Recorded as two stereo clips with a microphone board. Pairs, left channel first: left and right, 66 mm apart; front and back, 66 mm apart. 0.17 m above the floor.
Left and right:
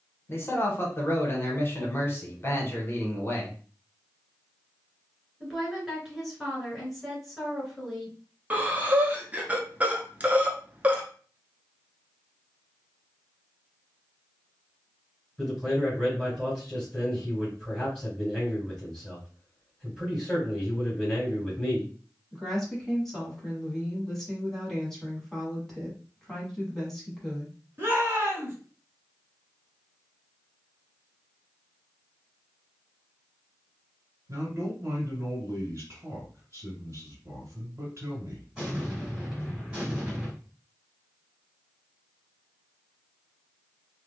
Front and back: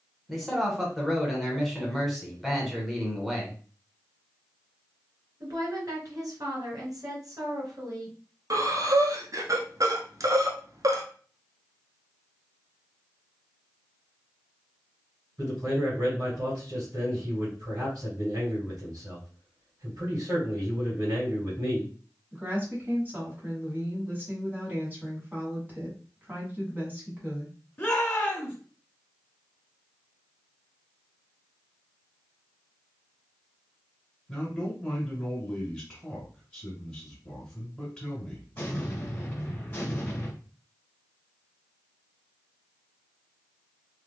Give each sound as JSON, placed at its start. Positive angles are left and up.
{"t": 0.3, "sound": "a man speaking", "azimuth_deg": 90, "distance_m": 1.3}
{"t": 5.4, "sound": "a woman speaking", "azimuth_deg": 180, "distance_m": 2.5}
{"t": 8.5, "sound": "breathing", "azimuth_deg": -155, "distance_m": 0.7}
{"t": 15.4, "sound": "a man speaking", "azimuth_deg": 170, "distance_m": 2.5}
{"t": 22.3, "sound": "a woman speaking", "azimuth_deg": 170, "distance_m": 1.6}
{"t": 27.8, "sound": "a shout", "azimuth_deg": -50, "distance_m": 1.9}
{"t": 34.3, "sound": "a man speaking", "azimuth_deg": -65, "distance_m": 1.8}
{"t": 38.6, "sound": "an explosion", "azimuth_deg": -30, "distance_m": 1.9}